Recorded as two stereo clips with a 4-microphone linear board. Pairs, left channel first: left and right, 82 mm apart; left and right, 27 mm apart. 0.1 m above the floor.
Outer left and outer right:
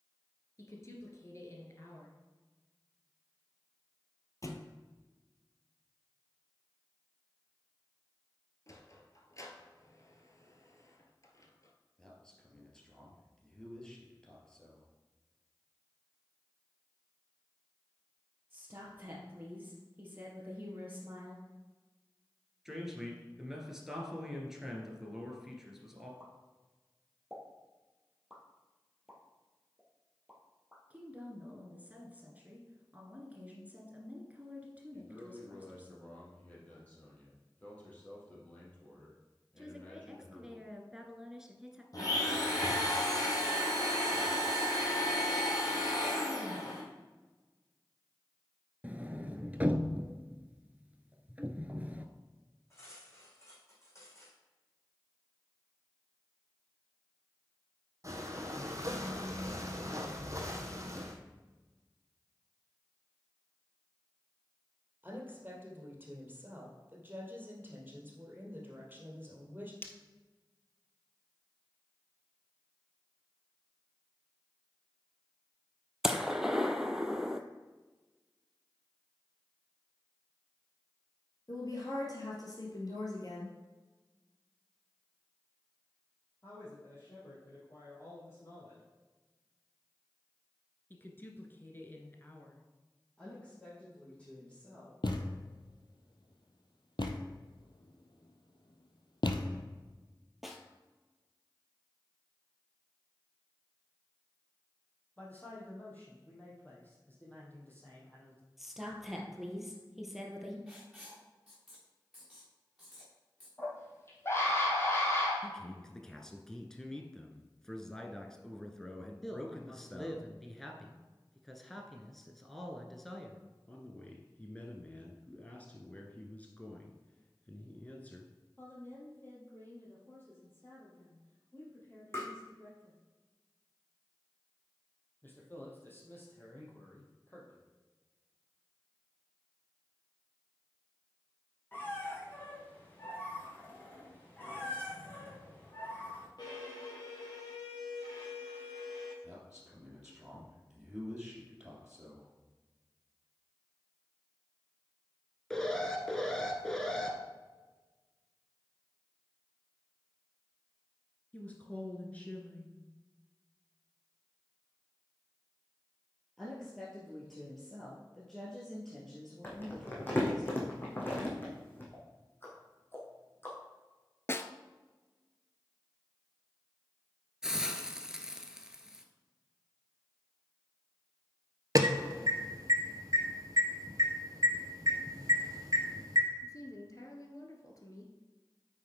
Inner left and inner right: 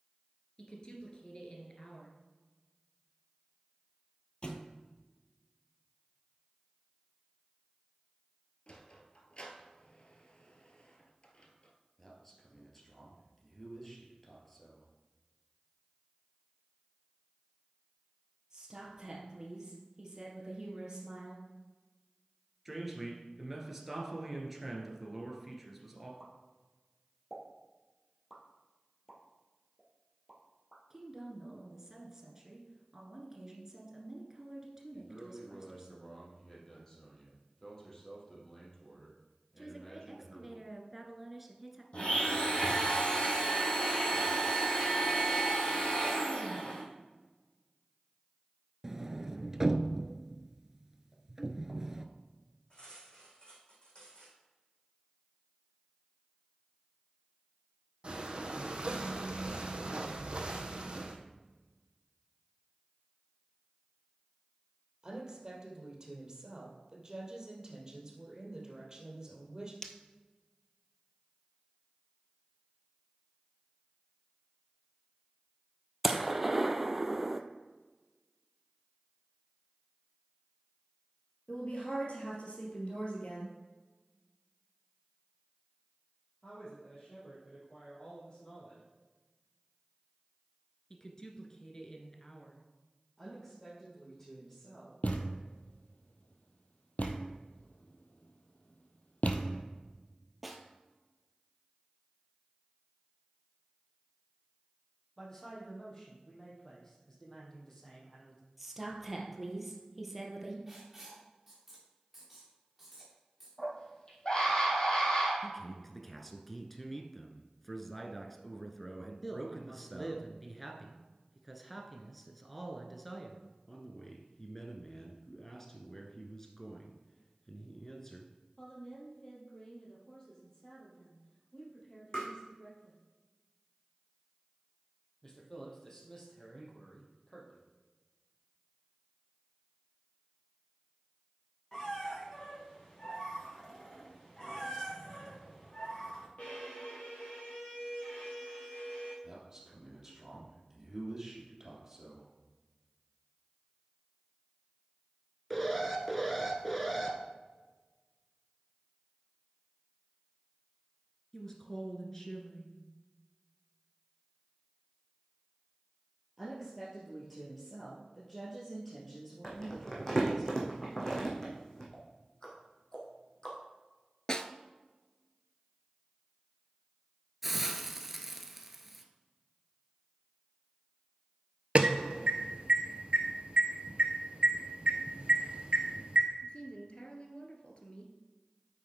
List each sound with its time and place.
0.6 s a woman speaking: 40° left (ahead or behind), 2.0 m
4.4 s a thud: 40° left (ahead or behind), 1.1 m
8.7 s a sliding door: 40° left (ahead or behind), 1.2 m
12.0 s a man speaking: 10° left (ahead or behind), 2.5 m
18.5 s a woman speaking: 25° right (ahead or behind), 2.5 m
22.6 s a man speaking: 5° right (ahead or behind), 2.0 m
26.2 s a pop: 5° right (ahead or behind), 2.5 m
30.9 s a woman speaking: 20° right (ahead or behind), 1.8 m
34.9 s a man speaking: 20° left (ahead or behind), 4 m
39.6 s a woman speaking: 10° right (ahead or behind), 1.3 m
41.9 s a blender: 45° left (ahead or behind), 2.5 m
48.8 s a sliding door: 20° right (ahead or behind), 0.6 m
52.7 s cutlery clinking: 35° left (ahead or behind), 4.5 m
58.0 s breathing: 40° right (ahead or behind), 1.3 m
65.0 s a woman speaking: 25° right (ahead or behind), 2.5 m
69.8 s breaking glass: 25° left (ahead or behind), 1.0 m
76.0 s a gunshot: 5° right (ahead or behind), 0.7 m
81.5 s a woman speaking: 50° left (ahead or behind), 2.5 m
86.4 s a man speaking: 35° left (ahead or behind), 4 m
90.9 s a woman speaking: 25° left (ahead or behind), 1.3 m
93.2 s a woman speaking: 15° left (ahead or behind), 4 m
95.0 s a thud: 70° left (ahead or behind), 1.1 m
100.4 s a snare drum: centre (ahead or behind), 1.1 m
105.2 s a man speaking: 20° left (ahead or behind), 3.5 m
108.6 s a woman speaking: 5° right (ahead or behind), 2 m
110.7 s writing: 5° right (ahead or behind), 3.5 m
113.6 s a scream: 35° left (ahead or behind), 4 m
115.4 s a man speaking: 5° left (ahead or behind), 1.1 m
119.2 s a man speaking: 5° left (ahead or behind), 1.1 m
123.7 s a man speaking: 20° left (ahead or behind), 1.1 m
128.6 s a woman speaking: 25° left (ahead or behind), 3.5 m
132.1 s tapping: 30° left (ahead or behind), 3 m
135.2 s a man speaking: 25° left (ahead or behind), 3 m
141.7 s a squeak: 25° left (ahead or behind), 4.5 m
146.4 s a violin: 55° left (ahead or behind), 4 m
149.2 s a man speaking: 5° right (ahead or behind), 3.5 m
155.5 s an alarm: 5° left (ahead or behind), 1.4 m
161.3 s a woman speaking: 20° left (ahead or behind), 1.6 m
166.4 s a woman speaking: 5° left (ahead or behind), 1.9 m
169.4 s crumpling: 25° left (ahead or behind), 2.5 m
171.9 s ticking: 30° left (ahead or behind), 3 m
174.3 s a snare drum: 30° left (ahead or behind), 0.5 m
177.4 s a hiss: 10° right (ahead or behind), 1.0 m
181.8 s an alarm: 50° right (ahead or behind), 1.3 m
186.4 s a woman speaking: 45° left (ahead or behind), 1.6 m